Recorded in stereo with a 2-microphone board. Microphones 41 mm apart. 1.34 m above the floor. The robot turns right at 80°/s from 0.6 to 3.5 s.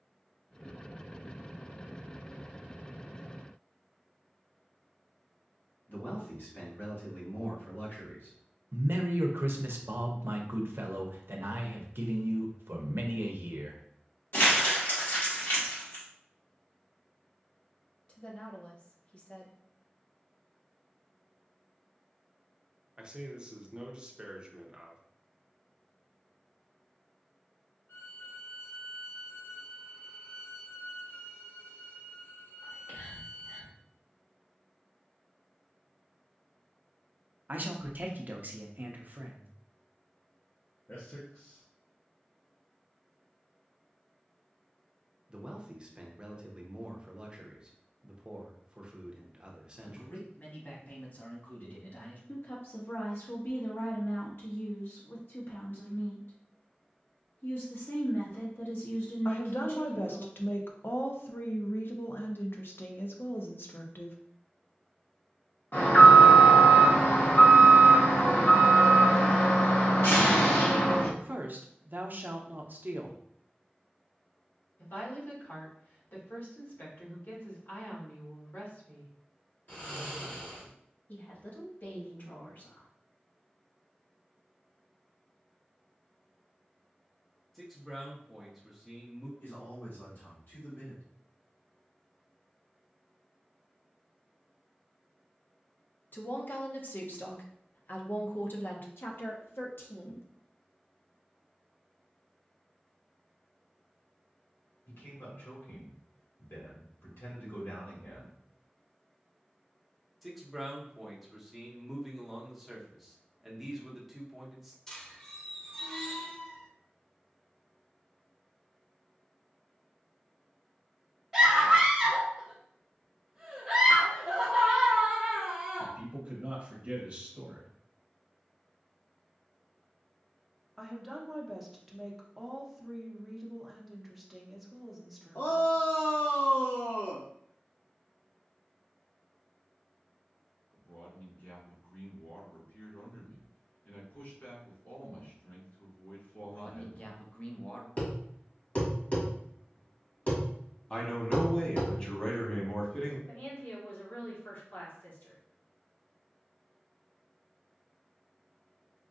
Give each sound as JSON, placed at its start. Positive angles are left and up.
{"t": 5.9, "sound": "a man speaking", "side_deg": 60, "distance_m": 1.8}
{"t": 8.7, "sound": "a man speaking", "side_deg": -65, "distance_m": 0.7}
{"t": 14.3, "sound": "crumpling", "side_deg": 70, "distance_m": 1.6}
{"t": 18.1, "sound": "a woman speaking", "side_deg": 30, "distance_m": 0.9}
{"t": 23.0, "sound": "a man speaking", "side_deg": -25, "distance_m": 0.7}
{"t": 27.9, "sound": "a violin", "side_deg": 55, "distance_m": 0.6}
{"t": 32.6, "sound": "whispering", "side_deg": 70, "distance_m": 2.0}
{"t": 37.5, "sound": "a man speaking", "side_deg": -45, "distance_m": 0.6}
{"t": 40.9, "sound": "a man speaking", "side_deg": 75, "distance_m": 0.9}
{"t": 45.3, "sound": "a man speaking", "side_deg": -25, "distance_m": 0.8}
{"t": 49.8, "sound": "a man speaking", "side_deg": 45, "distance_m": 1.5}
{"t": 52.3, "sound": "a woman speaking", "side_deg": 65, "distance_m": 0.9}
{"t": 59.2, "sound": "a woman speaking", "side_deg": 65, "distance_m": 0.7}
{"t": 65.7, "sound": "an alarm", "side_deg": 65, "distance_m": 1.1}
{"t": 71.2, "sound": "a woman speaking", "side_deg": -50, "distance_m": 0.6}
{"t": 74.8, "sound": "a woman speaking", "side_deg": 65, "distance_m": 1.7}
{"t": 79.7, "sound": "snoring", "side_deg": 50, "distance_m": 1.7}
{"t": 81.1, "sound": "a woman speaking", "side_deg": 55, "distance_m": 1.6}
{"t": 87.5, "sound": "a man speaking", "side_deg": 5, "distance_m": 0.8}
{"t": 89.4, "sound": "a man speaking", "side_deg": 80, "distance_m": 1.9}
{"t": 96.1, "sound": "a woman speaking", "side_deg": 55, "distance_m": 0.7}
{"t": 99.0, "sound": "a woman speaking", "side_deg": 80, "distance_m": 0.9}
{"t": 104.9, "sound": "a man speaking", "side_deg": 75, "distance_m": 2.0}
{"t": 110.2, "sound": "a man speaking", "side_deg": 0, "distance_m": 1.0}
{"t": 114.9, "sound": "a squeak", "side_deg": 15, "distance_m": 0.8}
{"t": 121.3, "sound": "a scream", "side_deg": 0, "distance_m": 1.0}
{"t": 125.8, "sound": "a man speaking", "side_deg": -25, "distance_m": 1.0}
{"t": 130.8, "sound": "a woman speaking", "side_deg": 0, "distance_m": 0.9}
{"t": 135.3, "sound": "a shout", "side_deg": 70, "distance_m": 1.2}
{"t": 140.7, "sound": "a man speaking", "side_deg": 50, "distance_m": 1.9}
{"t": 146.4, "sound": "a man speaking", "side_deg": 35, "distance_m": 0.8}
{"t": 148.0, "sound": "a thud", "side_deg": 35, "distance_m": 1.4}
{"t": 150.9, "sound": "a man speaking", "side_deg": 20, "distance_m": 1.0}
{"t": 153.3, "sound": "a woman speaking", "side_deg": 55, "distance_m": 1.4}